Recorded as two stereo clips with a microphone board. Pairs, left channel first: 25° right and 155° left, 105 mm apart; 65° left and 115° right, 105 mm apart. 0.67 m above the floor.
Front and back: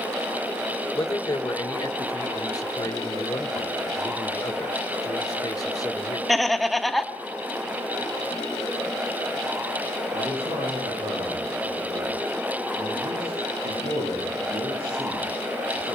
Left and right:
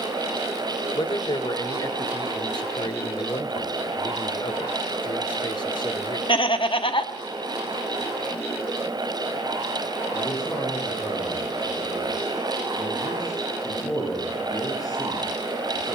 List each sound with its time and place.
0.9 s a man speaking: 30° left, 2 m
6.3 s laughter: 65° left, 1.1 m
10.1 s a man speaking: 125° left, 9 m